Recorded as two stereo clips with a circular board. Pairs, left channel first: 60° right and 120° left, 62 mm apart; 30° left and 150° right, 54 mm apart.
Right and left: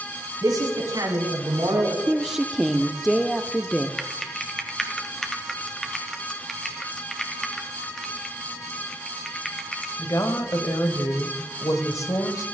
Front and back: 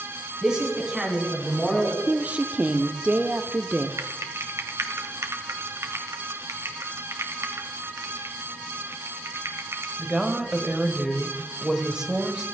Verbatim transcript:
This is the canon of the moral. Here she came, day after day. The god of Eridu was the source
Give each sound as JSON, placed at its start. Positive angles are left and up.
{"t": 0.4, "sound": "a man speaking", "azimuth_deg": 135, "distance_m": 3.5}
{"t": 2.1, "sound": "a woman speaking", "azimuth_deg": -160, "distance_m": 0.8}
{"t": 4.0, "sound": "typing on a keyboard", "azimuth_deg": -140, "distance_m": 1.8}
{"t": 10.0, "sound": "a woman speaking", "azimuth_deg": -75, "distance_m": 1.6}